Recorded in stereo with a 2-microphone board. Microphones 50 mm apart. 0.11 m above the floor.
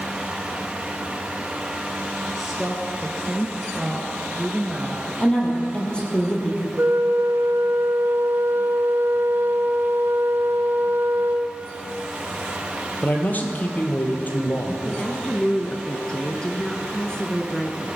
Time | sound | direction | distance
2.4 | a woman speaking | 10° right (ahead or behind) | 1.2 m
5.2 | a woman speaking | 20° left (ahead or behind) | 2.5 m
6.8 | a flute | 55° right (ahead or behind) | 0.7 m
13.0 | a man speaking | 35° left (ahead or behind) | 2.5 m
14.8 | a woman speaking | 20° left (ahead or behind) | 1.2 m